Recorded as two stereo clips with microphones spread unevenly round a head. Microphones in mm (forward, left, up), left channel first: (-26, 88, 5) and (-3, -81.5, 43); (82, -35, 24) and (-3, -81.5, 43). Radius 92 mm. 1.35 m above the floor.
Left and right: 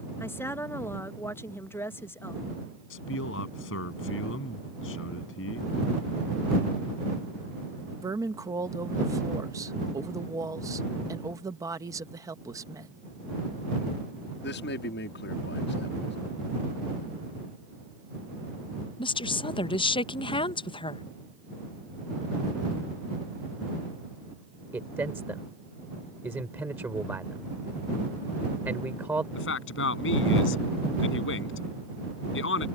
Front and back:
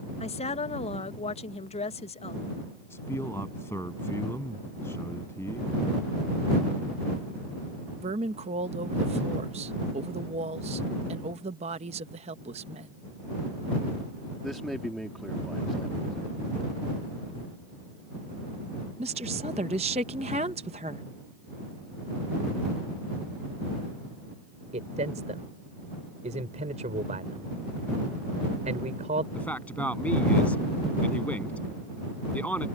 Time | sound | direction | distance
0.2 | a woman speaking | 15° left | ?
2.9 | a man speaking | 105° left | ?
8.0 | a woman speaking | 155° right | ?
14.4 | a man speaking | 120° left | ?
19.0 | a woman speaking | 160° left | ?
24.7 | a man speaking | 160° right | ?
29.4 | a man speaking | 110° left | ?